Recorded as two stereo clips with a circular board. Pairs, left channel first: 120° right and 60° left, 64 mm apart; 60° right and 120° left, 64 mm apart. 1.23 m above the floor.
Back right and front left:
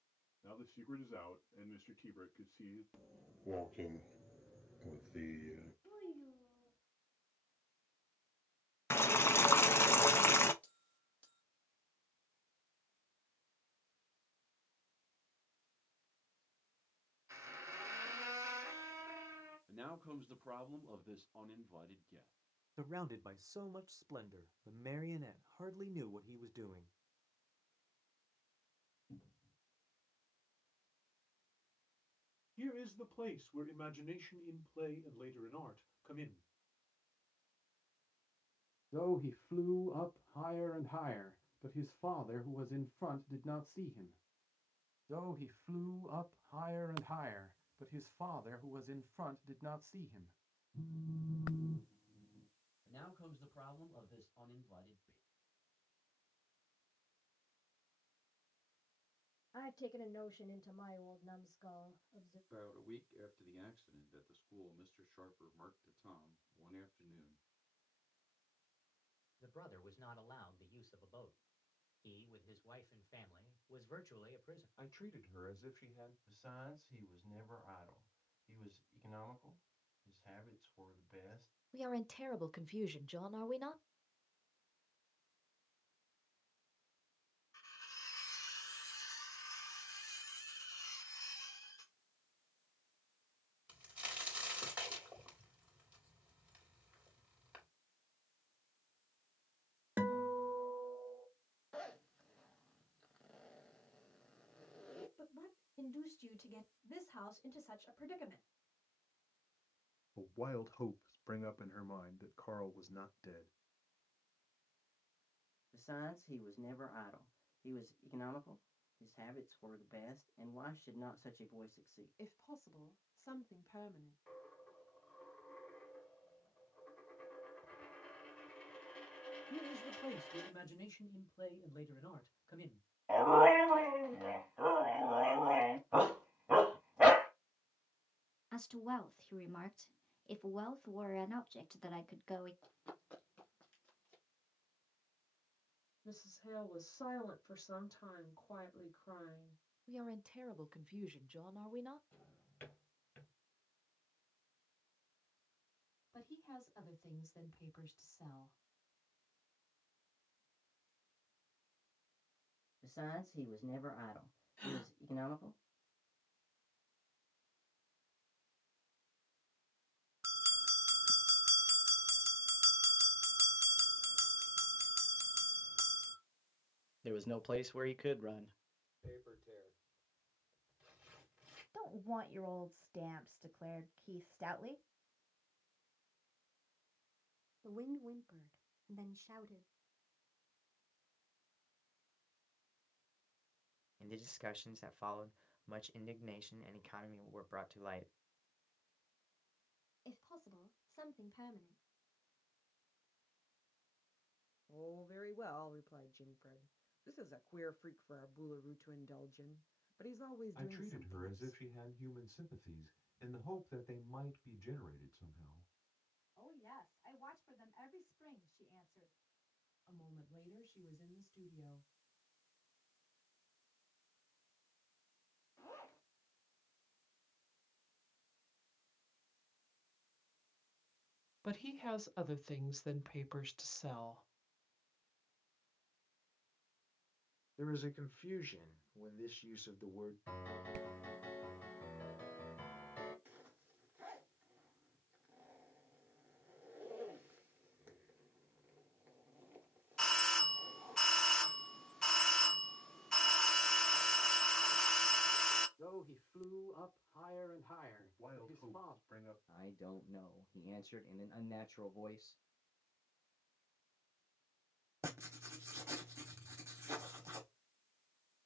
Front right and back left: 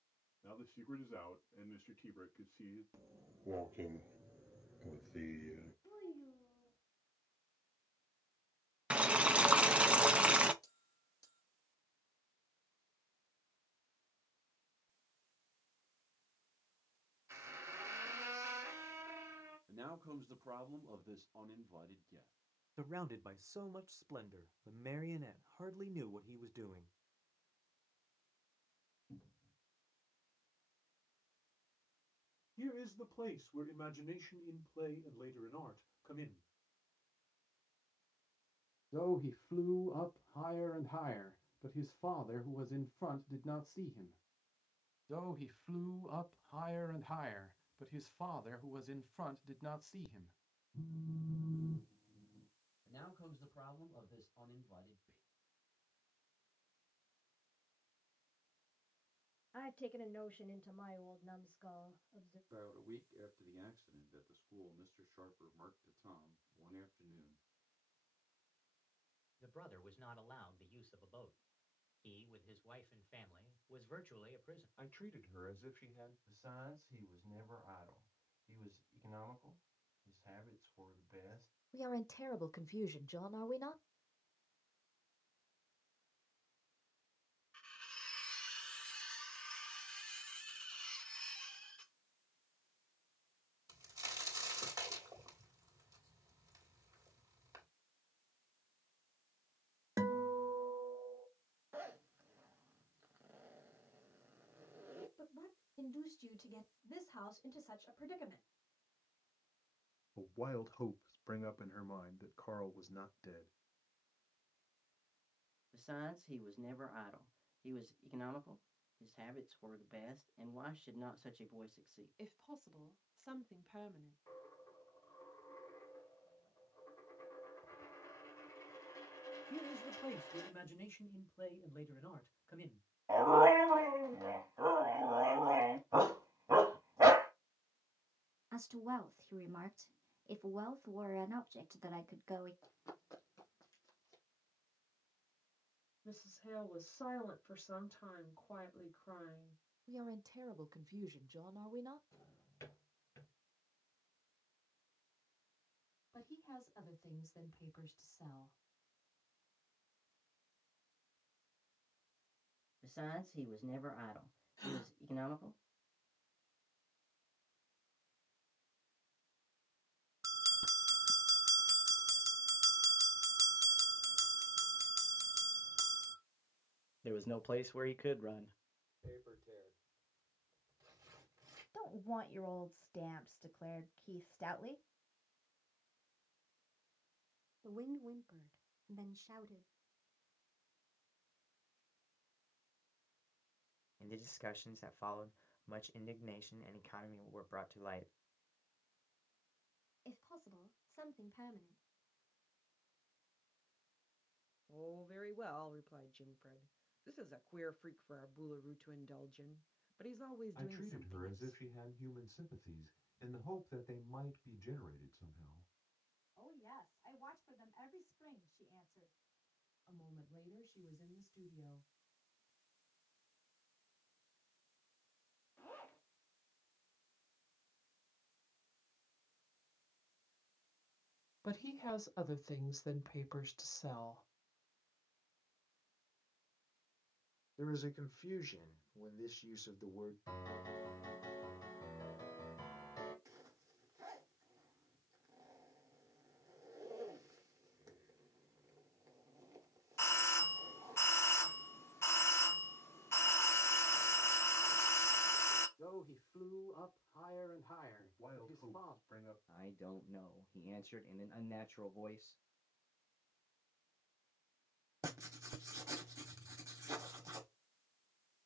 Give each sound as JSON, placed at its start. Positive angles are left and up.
{"t": 0.4, "sound": "a man speaking", "azimuth_deg": -95, "distance_m": 1.7}
{"t": 2.9, "sound": "footsteps", "azimuth_deg": 145, "distance_m": 2.0}
{"t": 5.8, "sound": "a child speaking", "azimuth_deg": -65, "distance_m": 3.0}
{"t": 8.9, "sound": "boiling", "azimuth_deg": -170, "distance_m": 0.6}
{"t": 10.6, "sound": "a bell", "azimuth_deg": -55, "distance_m": 3.0}
{"t": 17.3, "sound": "a squeak", "azimuth_deg": 90, "distance_m": 1.4}
{"t": 19.7, "sound": "a man speaking", "azimuth_deg": 130, "distance_m": 1.0}
{"t": 22.8, "sound": "a man speaking", "azimuth_deg": 85, "distance_m": 0.6}
{"t": 29.1, "sound": "a cupboard door", "azimuth_deg": -120, "distance_m": 1.2}
{"t": 32.6, "sound": "a man speaking", "azimuth_deg": -55, "distance_m": 3.0}
{"t": 38.9, "sound": "a man speaking", "azimuth_deg": -75, "distance_m": 0.8}
{"t": 45.1, "sound": "a man speaking", "azimuth_deg": 35, "distance_m": 0.8}
{"t": 50.7, "sound": "a phone buzzing", "azimuth_deg": -55, "distance_m": 3.0}
{"t": 52.9, "sound": "a man speaking", "azimuth_deg": -75, "distance_m": 3.0}
{"t": 55.1, "sound": "whispering", "azimuth_deg": -175, "distance_m": 0.9}
{"t": 59.5, "sound": "a woman speaking", "azimuth_deg": -125, "distance_m": 1.2}
{"t": 62.5, "sound": "a man speaking", "azimuth_deg": 140, "distance_m": 2.5}
{"t": 69.4, "sound": "a man speaking", "azimuth_deg": -125, "distance_m": 1.7}
{"t": 74.8, "sound": "a man speaking", "azimuth_deg": -120, "distance_m": 1.7}
{"t": 76.3, "sound": "a man speaking", "azimuth_deg": 145, "distance_m": 2.5}
{"t": 81.7, "sound": "a woman speaking", "azimuth_deg": -30, "distance_m": 0.6}
{"t": 87.5, "sound": "cutlery clinking", "azimuth_deg": -130, "distance_m": 1.0}
{"t": 93.7, "sound": "a crack", "azimuth_deg": 125, "distance_m": 2.0}
{"t": 100.0, "sound": "a guitar", "azimuth_deg": 110, "distance_m": 0.9}
{"t": 101.7, "sound": "a zipper", "azimuth_deg": 165, "distance_m": 0.8}
{"t": 105.2, "sound": "a woman speaking", "azimuth_deg": -80, "distance_m": 2.5}
{"t": 110.2, "sound": "a man speaking", "azimuth_deg": -85, "distance_m": 0.6}
{"t": 115.7, "sound": "a man speaking", "azimuth_deg": -160, "distance_m": 1.2}
{"t": 122.2, "sound": "a woman speaking", "azimuth_deg": -160, "distance_m": 1.1}
{"t": 124.3, "sound": "a dropped coin", "azimuth_deg": -50, "distance_m": 1.6}
{"t": 129.5, "sound": "a man speaking", "azimuth_deg": -105, "distance_m": 1.7}
{"t": 133.1, "sound": "a dog barking", "azimuth_deg": 130, "distance_m": 2.5}
{"t": 138.5, "sound": "a woman speaking", "azimuth_deg": 160, "distance_m": 1.2}
{"t": 142.6, "sound": "running footsteps", "azimuth_deg": -60, "distance_m": 2.5}
{"t": 146.1, "sound": "a woman speaking", "azimuth_deg": -105, "distance_m": 1.8}
{"t": 149.9, "sound": "a woman speaking", "azimuth_deg": 135, "distance_m": 0.7}
{"t": 152.1, "sound": "a drawer", "azimuth_deg": -65, "distance_m": 2.5}
{"t": 156.1, "sound": "a woman speaking", "azimuth_deg": -85, "distance_m": 3.5}
{"t": 162.8, "sound": "a man speaking", "azimuth_deg": -135, "distance_m": 1.7}
{"t": 164.6, "sound": "a gasp", "azimuth_deg": -60, "distance_m": 2.5}
{"t": 170.2, "sound": "a bell", "azimuth_deg": 105, "distance_m": 0.6}
{"t": 177.0, "sound": "a man speaking", "azimuth_deg": -20, "distance_m": 0.7}
{"t": 179.0, "sound": "tearing paper", "azimuth_deg": 130, "distance_m": 2.0}
{"t": 181.7, "sound": "a woman speaking", "azimuth_deg": -10, "distance_m": 0.7}
{"t": 187.6, "sound": "a woman speaking", "azimuth_deg": 95, "distance_m": 0.7}
{"t": 194.0, "sound": "a man speaking", "azimuth_deg": -15, "distance_m": 0.6}
{"t": 200.1, "sound": "a woman speaking", "azimuth_deg": -100, "distance_m": 1.3}
{"t": 204.7, "sound": "a woman speaking", "azimuth_deg": -135, "distance_m": 0.7}
{"t": 210.6, "sound": "a man speaking", "azimuth_deg": -90, "distance_m": 3.5}
{"t": 216.4, "sound": "a woman speaking", "azimuth_deg": -85, "distance_m": 3.5}
{"t": 219.9, "sound": "a woman speaking", "azimuth_deg": -85, "distance_m": 3.5}
{"t": 225.6, "sound": "a zipper", "azimuth_deg": -100, "distance_m": 1.0}
{"t": 231.4, "sound": "a woman speaking", "azimuth_deg": -35, "distance_m": 0.8}
{"t": 237.6, "sound": "a man speaking", "azimuth_deg": -65, "distance_m": 1.2}
{"t": 240.3, "sound": "a piano", "azimuth_deg": -60, "distance_m": 3.0}
{"t": 243.2, "sound": "a zipper", "azimuth_deg": 115, "distance_m": 1.3}
{"t": 250.0, "sound": "a doorbell", "azimuth_deg": -45, "distance_m": 0.5}
{"t": 255.8, "sound": "a man speaking", "azimuth_deg": -65, "distance_m": 3.0}
{"t": 258.0, "sound": "a man speaking", "azimuth_deg": -65, "distance_m": 2.5}
{"t": 259.5, "sound": "a man speaking", "azimuth_deg": -105, "distance_m": 0.6}
{"t": 265.0, "sound": "writing", "azimuth_deg": 100, "distance_m": 1.4}